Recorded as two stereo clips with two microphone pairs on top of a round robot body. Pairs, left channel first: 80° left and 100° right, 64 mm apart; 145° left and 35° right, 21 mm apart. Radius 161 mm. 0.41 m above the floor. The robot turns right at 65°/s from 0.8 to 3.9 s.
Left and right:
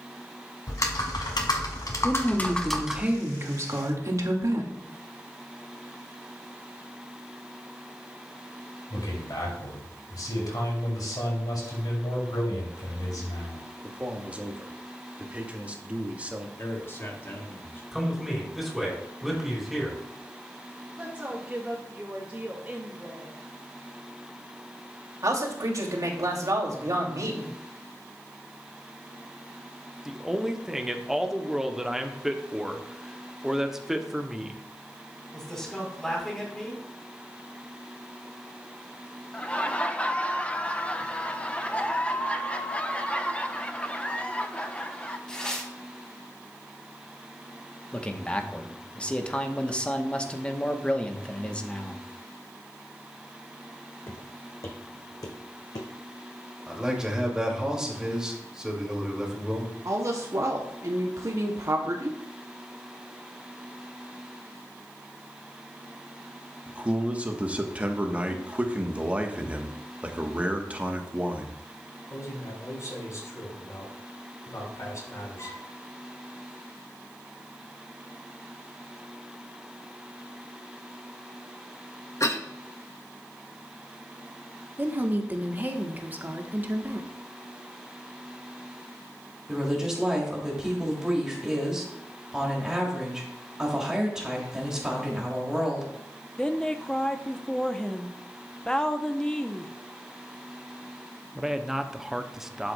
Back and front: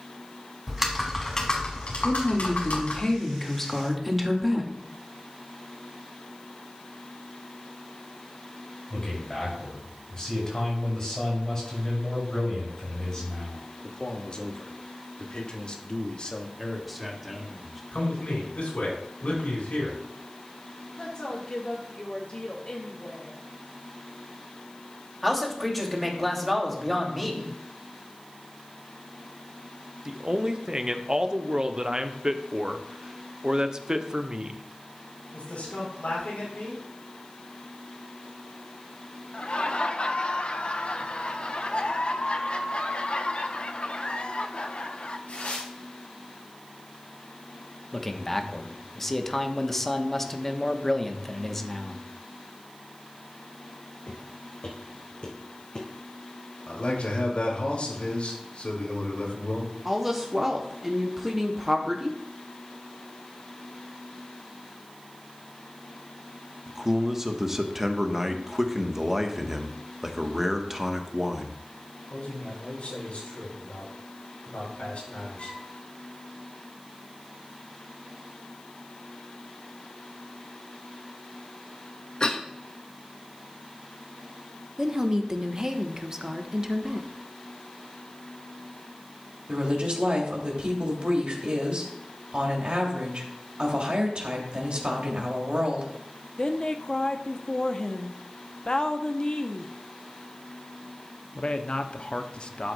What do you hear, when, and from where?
0.7 s typing on a keyboard: 40° left, 1.5 m; by 3.0 s 175° right, 1.5 m
2.0 s a woman speaking: 130° left, 2 m; by 4.7 s 110° right, 2 m
8.9 s a man speaking: 80° left, 5.5 m
13.8 s a man speaking: 165° right, 2.0 m
16.6 s a man speaking: 40° left, 2.5 m
17.9 s a man speaking: 170° left, 5 m
21.0 s a woman speaking: 170° right, 2 m
25.2 s a man speaking: 120° right, 2.5 m
30.1 s a man speaking: 20° right, 1.1 m
35.3 s a man speaking: 160° left, 4 m
39.3 s laughter: 135° left, 1.2 m
45.3 s tearing paper: 155° left, 1.7 m
47.9 s a man speaking: 45° left, 1.3 m
54.1 s footsteps: 135° left, 1.7 m; by 55.9 s 90° left, 1.6 m
56.7 s a man speaking: straight behind, 2.5 m
59.9 s a woman speaking: 90° right, 1.2 m
66.7 s a man speaking: 50° right, 1.4 m
72.1 s a man speaking: 110° left, 5.5 m
75.4 s a flute: 100° left, 4.5 m
82.2 s a cough: 90° left, 1.9 m
84.8 s a woman speaking: 50° right, 1.5 m
89.5 s a woman speaking: 20° right, 3 m
96.4 s a woman speaking: 125° left, 1.1 m
101.3 s a man speaking: 175° left, 1.0 m